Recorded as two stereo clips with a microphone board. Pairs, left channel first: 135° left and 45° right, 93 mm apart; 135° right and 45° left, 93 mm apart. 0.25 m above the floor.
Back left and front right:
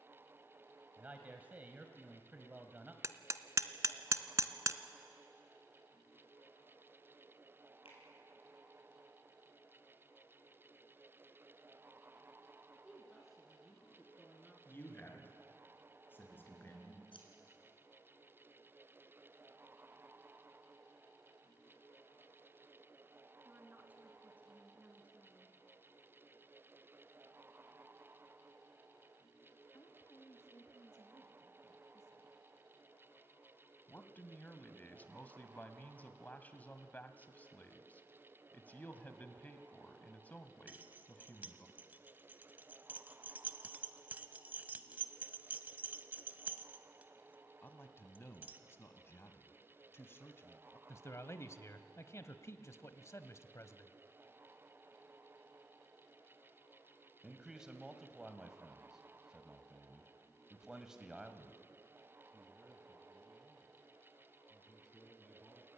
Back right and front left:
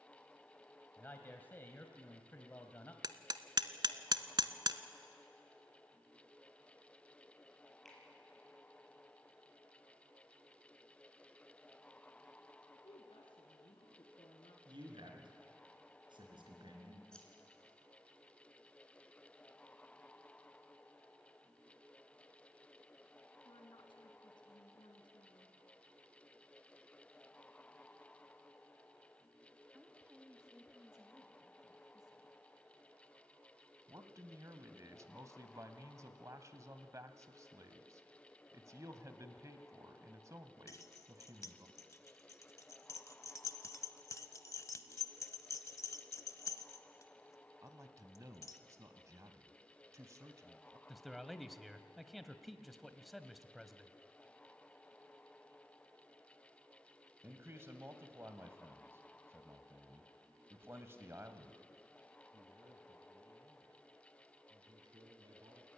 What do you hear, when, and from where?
1.0 s a man speaking: 95° right, 1.4 m
3.0 s hammering: 10° left, 0.7 m
7.8 s a finger snap: 140° left, 5.5 m
12.7 s a woman speaking: 135° right, 2.5 m
14.7 s a man speaking: 70° left, 3.5 m
17.1 s scissors: 145° left, 3 m
23.4 s a woman speaking: 115° right, 2.5 m
29.7 s a woman speaking: 125° left, 1.3 m
33.9 s a man speaking: 75° left, 1.5 m
40.7 s keys jangling: 105° right, 0.8 m
47.6 s a man speaking: 80° left, 1.3 m
50.9 s a man speaking: 135° left, 1.0 m
57.2 s a man speaking: 30° left, 1.6 m
62.3 s a man speaking: 45° left, 2.5 m